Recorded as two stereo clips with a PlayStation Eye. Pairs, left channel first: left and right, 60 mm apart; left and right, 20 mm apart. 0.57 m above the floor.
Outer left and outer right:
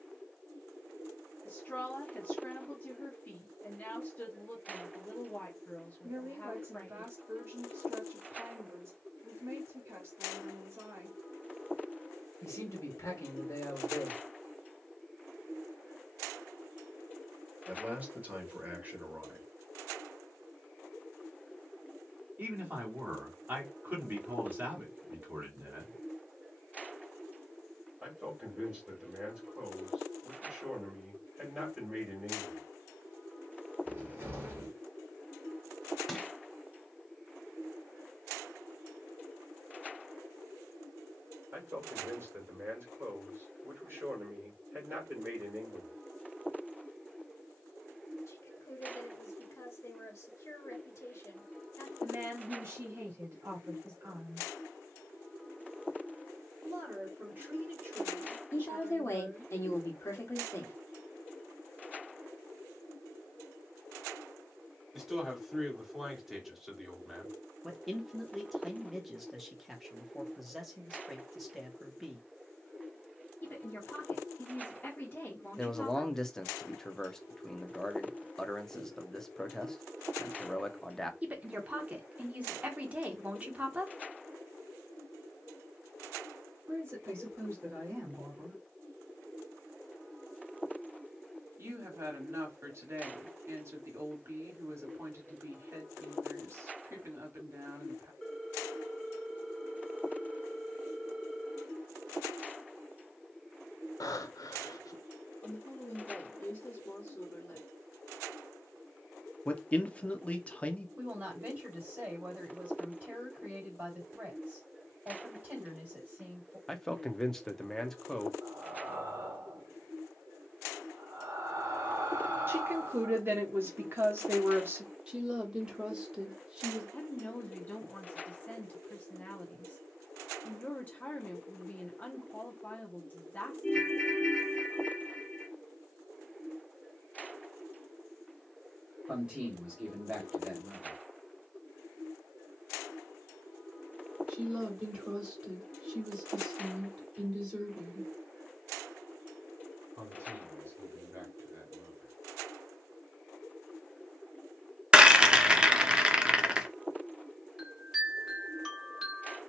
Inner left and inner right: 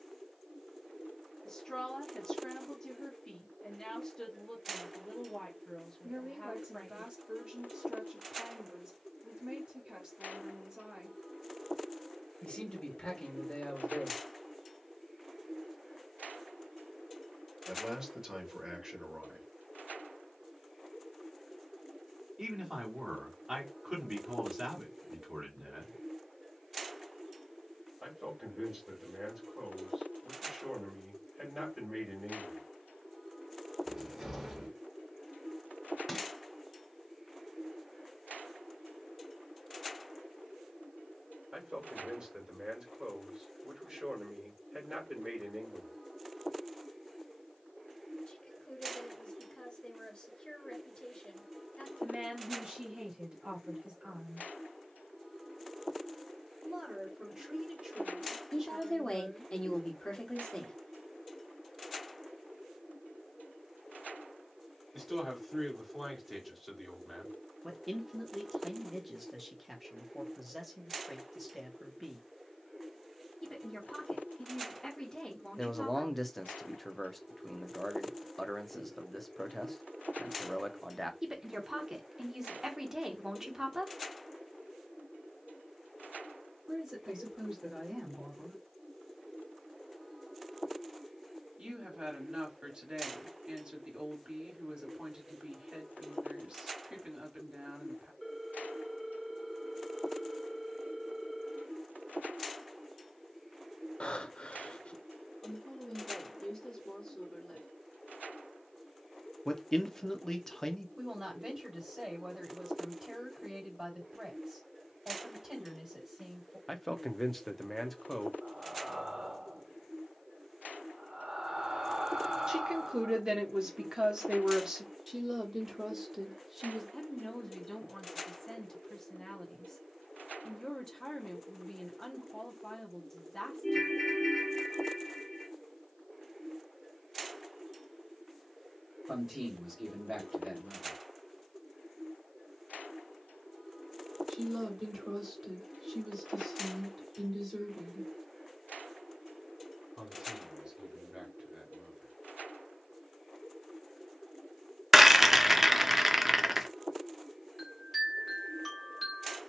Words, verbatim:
Estralla had scrambled to her feet and now stood looking at the little white girls with Marie went to the vast virgin stretch of pine woods and made to catch the lion's eye. He seemed to be pecking the day I was there. At last the time for action arrived. Even if I were, I couldn't be called a savage, retorted Ned. I felt convinced that the man's clothes, with the shown to me, had not been made in England. I felt convinced that the man's clothes, which were shown to me, had not been made in England. She concluded that it was because they were of secure reputation. The man whom she hated offered his arm. Flutter from tree to tree. Each out of their way, and you will be perfectly safe. We still have three of the flying stages, said the old man. What infinitely tiny midges does she capture before possessing the strength to stab her bee? Keep it in your pocket. You use it every day, won't you? There was a long distance to be traversed between the guarded utterances of this protest and heroic audacity. Keep it in your pocket and use it every day, won't you, Papa? Where is it they suppose that I am, Barbara? You have had enough for today, answered the old bee who was appointed to be head bee nurse, creeping up and down in the path. On the following day, Eustace Borlsover lived. What infinitely tiny... We will not venture to say whether it was from terror created by the threats, or from tenderness at seeing... I felt convinced that the man's clothes... She concluded that it was because they were of... She loved and trusted. She was... Heaven knows we don't want to descend to personalities. And your retirement would be an unqualifiable disaster. Fantine was given back to that mother. She loved and trusted. She was deceived and deserted. Fantine was given back to that mother.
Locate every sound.
1.4 s a woman speaking: 30° left (ahead or behind), 0.7 m
6.0 s a woman speaking: 45° right (ahead or behind), 1.6 m
12.4 s a man speaking: 60° left (ahead or behind), 1.5 m
17.7 s a man speaking: 25° right (ahead or behind), 1.8 m
22.4 s a man speaking: 35° right (ahead or behind), 1.6 m
28.0 s a man speaking: 10° right (ahead or behind), 2.5 m
33.9 s a cupboard door: 35° right (ahead or behind), 2 m
36.1 s crushing: centre (ahead or behind), 1.2 m
41.5 s a man speaking: 45° right (ahead or behind), 2.5 m
48.3 s a woman speaking: 55° left (ahead or behind), 1.7 m
52.0 s a woman speaking: 60° right (ahead or behind), 1.7 m
56.6 s a woman speaking: 35° right (ahead or behind), 2.5 m
58.5 s a woman speaking: 50° left (ahead or behind), 1.5 m
64.9 s a man speaking: 5° right (ahead or behind), 1.5 m
67.6 s a man speaking: centre (ahead or behind), 0.9 m
73.4 s a woman speaking: 30° left (ahead or behind), 1.1 m
75.6 s a man speaking: 10° left (ahead or behind), 0.6 m
81.2 s a woman speaking: 25° right (ahead or behind), 1.0 m
86.7 s a woman speaking: 50° right (ahead or behind), 2.5 m
91.6 s a woman speaking: 50° right (ahead or behind), 1.5 m
98.2 s a ringtone: 10° left (ahead or behind), 0.9 m
104.0 s breathing: 80° left, 0.5 m
105.4 s a woman speaking: 25° left (ahead or behind), 1.4 m
109.5 s a man speaking: 25° left (ahead or behind), 0.6 m
111.0 s a woman speaking: 30° right (ahead or behind), 2.5 m
116.7 s a man speaking: 10° left (ahead or behind), 0.6 m
118.4 s breathing: 60° right (ahead or behind), 1.0 m
122.5 s a woman speaking: 40° right (ahead or behind), 0.9 m
125.1 s a woman speaking: 15° right (ahead or behind), 1.1 m
126.9 s a woman speaking: 25° left (ahead or behind), 0.7 m
133.6 s a ringtone: 15° left (ahead or behind), 0.9 m
139.1 s a man speaking: 20° right (ahead or behind), 1.5 m
144.3 s a woman speaking: 15° right (ahead or behind), 2.5 m
150.0 s a man speaking: 45° right (ahead or behind), 1.7 m
154.9 s a rattle: 15° right (ahead or behind), 0.5 m
157.6 s a chime: 15° right (ahead or behind), 3 m